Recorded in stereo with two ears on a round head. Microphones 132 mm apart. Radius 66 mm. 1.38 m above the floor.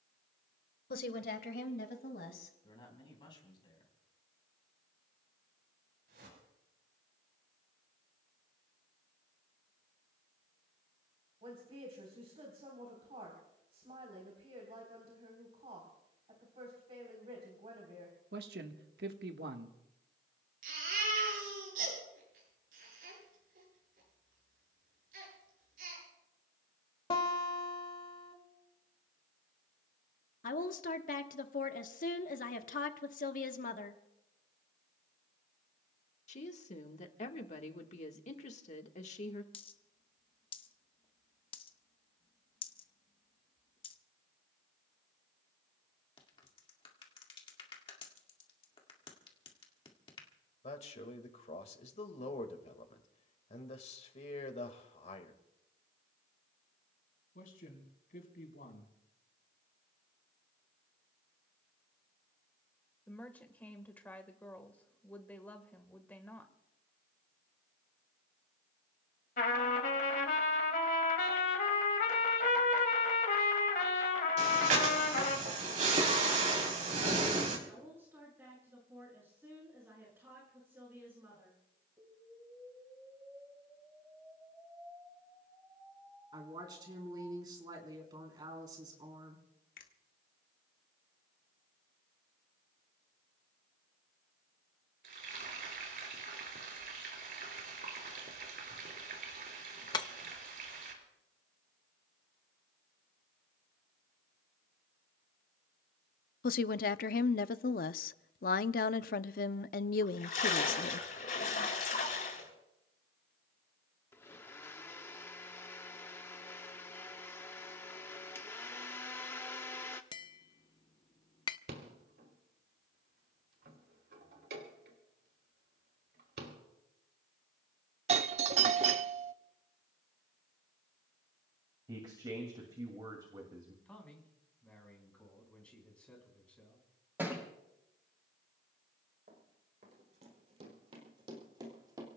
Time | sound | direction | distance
0.9 | a woman speaking | 65° left (ahead or behind) | 1.2 m
2.6 | a man speaking | 35° left (ahead or behind) | 4.5 m
6.1 | a whoosh | 75° right (ahead or behind) | 7 m
11.4 | a woman speaking | 40° right (ahead or behind) | 4 m
18.3 | a man speaking | 75° right (ahead or behind) | 1.4 m
20.6 | a baby crying | 65° right (ahead or behind) | 9 m
27.1 | a guitar | 35° left (ahead or behind) | 2.5 m
30.4 | a woman speaking | 60° left (ahead or behind) | 1.1 m
36.3 | a woman speaking | 50° left (ahead or behind) | 1.5 m
39.5 | a dropped coin | 35° left (ahead or behind) | 0.9 m
46.2 | a crack | 35° left (ahead or behind) | 1.9 m
50.6 | a man speaking | 45° left (ahead or behind) | 1.8 m
57.4 | a man speaking | 65° left (ahead or behind) | 4 m
63.1 | a woman speaking | 10° left (ahead or behind) | 1.4 m
69.4 | a trumpet | 60° left (ahead or behind) | 2 m
74.4 | breathing | 55° right (ahead or behind) | 3.5 m
77.7 | a woman speaking | 15° right (ahead or behind) | 6.5 m
82.0 | an explosion | 15° right (ahead or behind) | 5.5 m
86.3 | a woman speaking | 30° right (ahead or behind) | 4 m
89.8 | a finger snap | 60° left (ahead or behind) | 1.6 m
95.0 | frying | 60° right (ahead or behind) | 4 m
99.9 | breaking glass | 30° left (ahead or behind) | 0.8 m
106.4 | a woman speaking | 65° left (ahead or behind) | 0.5 m
110.0 | a splash | 60° left (ahead or behind) | 9 m
114.1 | a blender | 15° left (ahead or behind) | 0.7 m
120.1 | tapping | 30° left (ahead or behind) | 0.5 m
121.7 | a rattle | 75° right (ahead or behind) | 2.5 m
128.1 | a doorbell | 45° right (ahead or behind) | 0.5 m
131.9 | a man speaking | 25° right (ahead or behind) | 2.5 m
133.8 | a man speaking | 10° left (ahead or behind) | 5 m
137.2 | a thud | 15° right (ahead or behind) | 5.5 m
139.3 | running footsteps | 55° right (ahead or behind) | 6 m